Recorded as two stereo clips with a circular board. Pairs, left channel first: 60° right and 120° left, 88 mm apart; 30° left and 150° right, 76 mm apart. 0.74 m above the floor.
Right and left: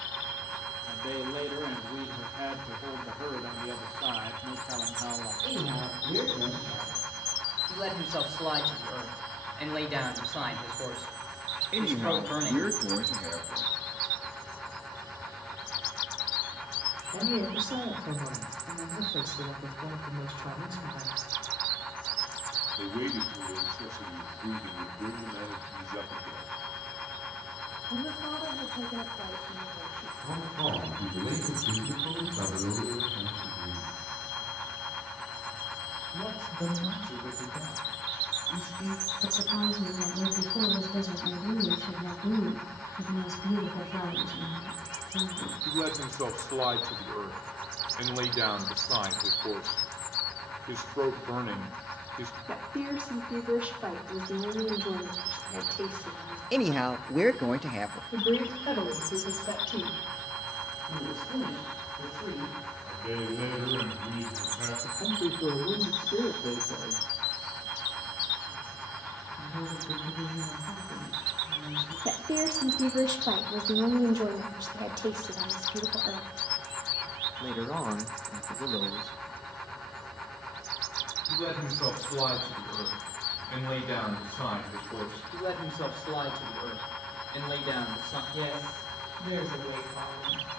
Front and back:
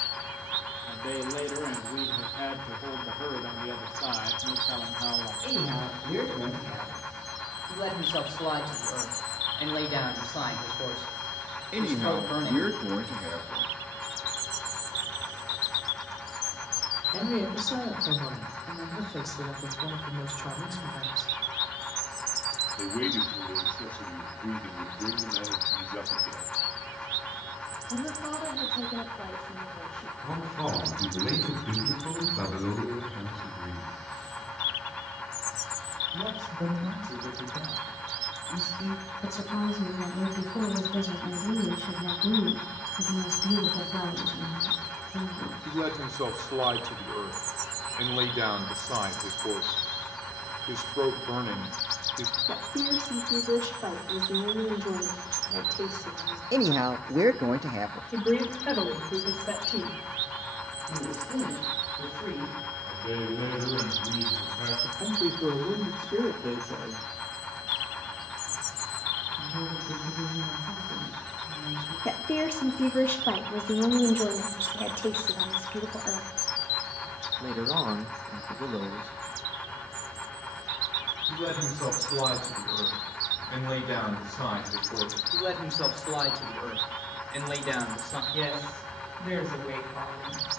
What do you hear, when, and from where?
0.9 s a man speaking: 75° left, 1.6 m
5.4 s a man speaking: 145° left, 7.5 m
7.7 s a man speaking: 35° left, 3 m
11.7 s a man speaking: 165° left, 1.1 m
17.1 s a woman speaking: 115° left, 3 m
22.8 s a man speaking: 90° left, 1.6 m
27.9 s a woman speaking: 40° right, 1.7 m
30.2 s a man speaking: 120° left, 5.5 m
36.1 s a man speaking: 120° right, 3 m
39.2 s a woman speaking: 15° right, 5 m
45.6 s a man speaking: 175° left, 1.3 m
52.5 s a woman speaking: 170° right, 2 m
56.5 s a man speaking: 155° right, 0.5 m
58.1 s a woman speaking: 40° right, 3.5 m
60.9 s a woman speaking: 90° left, 7 m
62.8 s a man speaking: 60° left, 9 m
64.8 s a man speaking: 85° right, 2.5 m
69.4 s a woman speaking: 25° left, 5 m
72.0 s a woman speaking: 85° left, 1.6 m
77.4 s a man speaking: 145° right, 0.9 m
81.3 s a man speaking: 5° left, 5.5 m
85.3 s a man speaking: 55° right, 2.5 m
88.3 s a woman speaking: 105° left, 6 m